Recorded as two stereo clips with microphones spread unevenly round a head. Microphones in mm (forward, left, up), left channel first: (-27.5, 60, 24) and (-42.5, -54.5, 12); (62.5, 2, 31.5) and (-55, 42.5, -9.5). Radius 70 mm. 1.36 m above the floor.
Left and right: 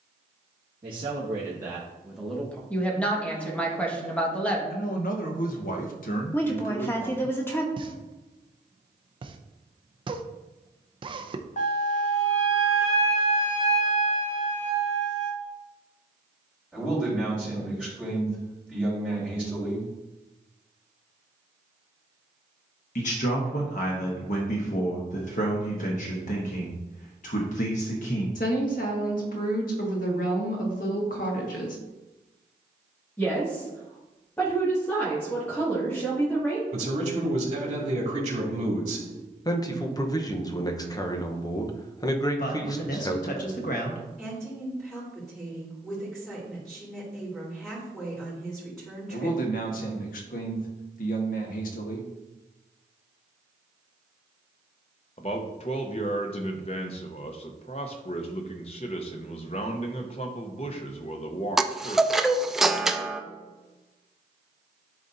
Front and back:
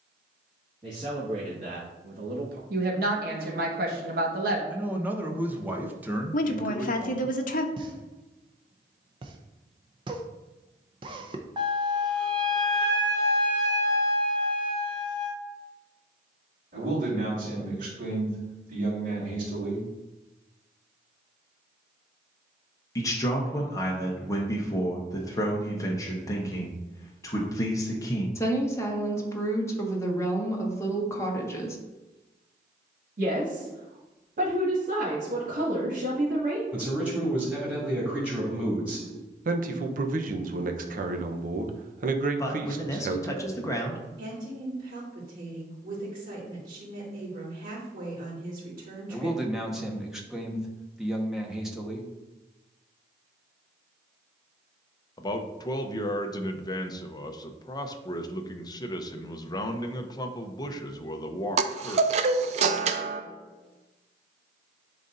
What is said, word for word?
They celebrated that with a little You have not answered my question about the letter. And now another whose wife turned Winterbourne into a fancied there was a trap. I will denounce him, exclaimed the young man hastily. Each dropped one eyelid when before the throne he ventured thinking 'twould please the king. Sunny silence broods over the realm of little cottages. Yes, but who decides what color shall be the rain? But Sir Richmond was evidently a creature of moods. Plentiful provisions were next carried on board, and a great but feast when the nest held touches the ground. Panting, palpitating with excitement, she met Abram halfway on his return trip. I will denounce him, exclaimed the young man hastily. About twelve yards in advance of us, a prosperous-looking citizen was rounding a clump of bushes where the walk stood.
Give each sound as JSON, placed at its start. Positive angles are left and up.
{"t": 0.8, "sound": "a man speaking", "azimuth_deg": -140, "distance_m": 1.7}
{"t": 2.7, "sound": "a woman speaking", "azimuth_deg": 160, "distance_m": 1.6}
{"t": 4.7, "sound": "a man speaking", "azimuth_deg": 80, "distance_m": 1.1}
{"t": 6.3, "sound": "a woman speaking", "azimuth_deg": 5, "distance_m": 0.9}
{"t": 7.8, "sound": "a pop", "azimuth_deg": -145, "distance_m": 0.6}
{"t": 11.6, "sound": "a flute", "azimuth_deg": 100, "distance_m": 1.3}
{"t": 16.7, "sound": "a man speaking", "azimuth_deg": -175, "distance_m": 3.5}
{"t": 22.9, "sound": "a man speaking", "azimuth_deg": 50, "distance_m": 1.0}
{"t": 28.4, "sound": "a woman speaking", "azimuth_deg": 50, "distance_m": 1.6}
{"t": 33.2, "sound": "a woman speaking", "azimuth_deg": 160, "distance_m": 2.0}
{"t": 36.7, "sound": "a man speaking", "azimuth_deg": -120, "distance_m": 2.5}
{"t": 39.5, "sound": "a man speaking", "azimuth_deg": 140, "distance_m": 0.9}
{"t": 42.4, "sound": "a man speaking", "azimuth_deg": 50, "distance_m": 1.2}
{"t": 44.2, "sound": "a woman speaking", "azimuth_deg": 180, "distance_m": 3.5}
{"t": 49.1, "sound": "a man speaking", "azimuth_deg": 80, "distance_m": 1.3}
{"t": 55.2, "sound": "a man speaking", "azimuth_deg": 35, "distance_m": 0.7}
{"t": 61.6, "sound": "a chime", "azimuth_deg": 180, "distance_m": 0.5}